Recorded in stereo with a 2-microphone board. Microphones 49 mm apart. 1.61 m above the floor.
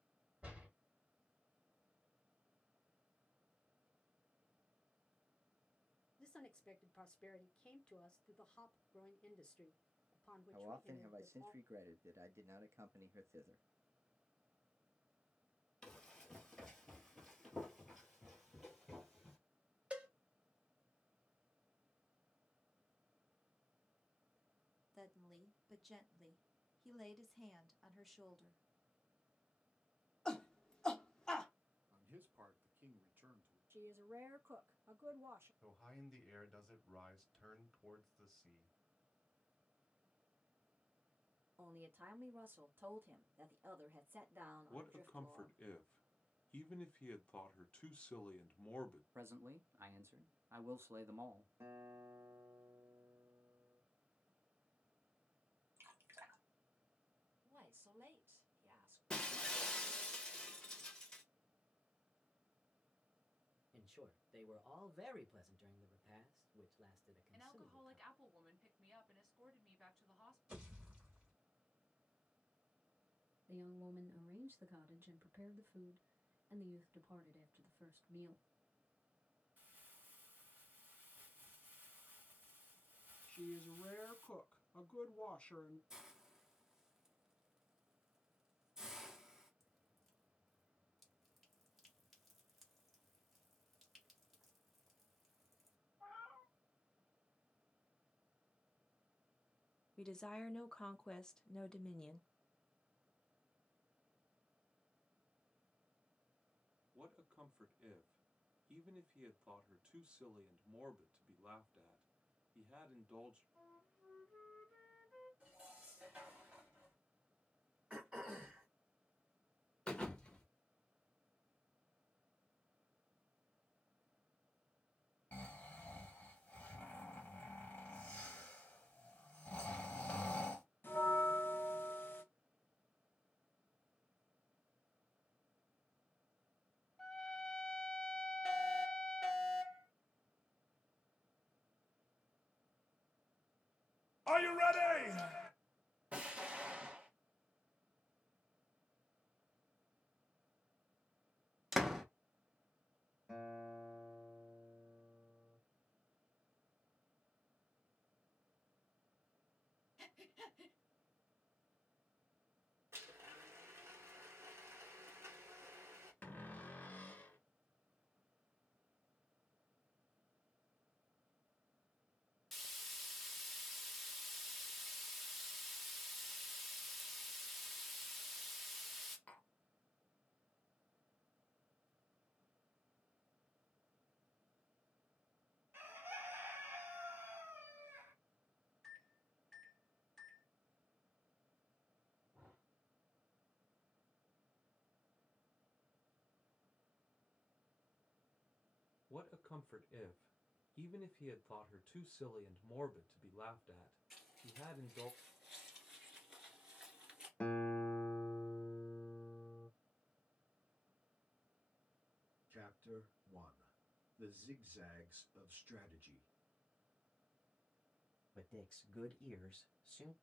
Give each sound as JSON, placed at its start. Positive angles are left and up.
{"t": 0.4, "sound": "a door slam", "side_deg": -25, "distance_m": 1.4}
{"t": 6.2, "sound": "a woman speaking", "side_deg": 20, "distance_m": 0.9}
{"t": 10.5, "sound": "a man speaking", "side_deg": -75, "distance_m": 0.6}
{"t": 15.8, "sound": "running footsteps", "side_deg": 10, "distance_m": 1.7}
{"t": 19.9, "sound": "a cowbell", "side_deg": -25, "distance_m": 0.8}
{"t": 24.9, "sound": "a woman speaking", "side_deg": 0, "distance_m": 0.8}
{"t": 30.2, "sound": "a shout", "side_deg": 15, "distance_m": 0.8}
{"t": 31.9, "sound": "a man speaking", "side_deg": -40, "distance_m": 0.9}
{"t": 33.7, "sound": "a woman speaking", "side_deg": -55, "distance_m": 0.6}
{"t": 35.6, "sound": "a man speaking", "side_deg": 0, "distance_m": 1.5}
{"t": 41.6, "sound": "a woman speaking", "side_deg": -45, "distance_m": 0.8}
{"t": 44.7, "sound": "a man speaking", "side_deg": 25, "distance_m": 0.7}
{"t": 49.1, "sound": "a man speaking", "side_deg": -60, "distance_m": 0.7}
{"t": 51.6, "sound": "a guitar", "side_deg": -60, "distance_m": 0.9}
{"t": 55.8, "sound": "dripping", "side_deg": -55, "distance_m": 0.9}
{"t": 57.5, "sound": "a woman speaking", "side_deg": -50, "distance_m": 1.2}
{"t": 59.1, "sound": "breaking glass", "side_deg": 20, "distance_m": 1.0}
{"t": 63.7, "sound": "a man speaking", "side_deg": -5, "distance_m": 1.0}
{"t": 67.3, "sound": "a woman speaking", "side_deg": -5, "distance_m": 2.0}
{"t": 70.5, "sound": "a pop", "side_deg": -15, "distance_m": 2.5}
{"t": 73.5, "sound": "a woman speaking", "side_deg": -50, "distance_m": 1.6}
{"t": 79.6, "sound": "crumpling", "side_deg": -35, "distance_m": 2.5}
{"t": 83.3, "sound": "a woman speaking", "side_deg": 25, "distance_m": 1.0}
{"t": 85.9, "sound": "a hiss", "side_deg": -15, "distance_m": 0.7}
{"t": 89.6, "sound": "dripping", "side_deg": 0, "distance_m": 1.2}
{"t": 96.0, "sound": "a cat meowing", "side_deg": -10, "distance_m": 1.8}
{"t": 100.0, "sound": "a woman speaking", "side_deg": 15, "distance_m": 0.6}
{"t": 107.0, "sound": "a man speaking", "side_deg": -20, "distance_m": 0.9}
{"t": 113.5, "sound": "a flute", "side_deg": -5, "distance_m": 2.0}
{"t": 115.4, "sound": "dishes clattering", "side_deg": -25, "distance_m": 1.6}
{"t": 117.9, "sound": "throat clearing", "side_deg": -15, "distance_m": 2.0}
{"t": 119.9, "sound": "a thud", "side_deg": 20, "distance_m": 0.9}
{"t": 125.3, "sound": "snoring", "side_deg": 30, "distance_m": 1.1}
{"t": 130.8, "sound": "a bell", "side_deg": 45, "distance_m": 0.7}
{"t": 137.0, "sound": "a trumpet", "side_deg": 10, "distance_m": 0.6}
{"t": 138.4, "sound": "a fire alarm", "side_deg": 0, "distance_m": 2.0}
{"t": 144.3, "sound": "a shout", "side_deg": 5, "distance_m": 0.6}
{"t": 146.1, "sound": "an explosion", "side_deg": -25, "distance_m": 0.8}
{"t": 151.7, "sound": "a door slam", "side_deg": -5, "distance_m": 0.6}
{"t": 153.3, "sound": "a guitar", "side_deg": -5, "distance_m": 1.5}
{"t": 160.0, "sound": "breathing", "side_deg": 5, "distance_m": 0.9}
{"t": 162.9, "sound": "a blender", "side_deg": -60, "distance_m": 1.0}
{"t": 166.2, "sound": "a cupboard door", "side_deg": 40, "distance_m": 0.6}
{"t": 172.5, "sound": "frying", "side_deg": 0, "distance_m": 0.8}
{"t": 179.3, "sound": "tapping", "side_deg": 30, "distance_m": 0.8}
{"t": 185.7, "sound": "a bird", "side_deg": -45, "distance_m": 0.9}
{"t": 188.8, "sound": "a microwave", "side_deg": 10, "distance_m": 0.7}
{"t": 192.3, "sound": "a thud", "side_deg": -25, "distance_m": 2.5}
{"t": 199.1, "sound": "a man speaking", "side_deg": 25, "distance_m": 0.6}
{"t": 204.1, "sound": "footsteps", "side_deg": 0, "distance_m": 2.0}
{"t": 207.4, "sound": "a guitar", "side_deg": 25, "distance_m": 0.6}
{"t": 212.5, "sound": "a man speaking", "side_deg": -40, "distance_m": 2.0}
{"t": 218.3, "sound": "a man speaking", "side_deg": 5, "distance_m": 1.2}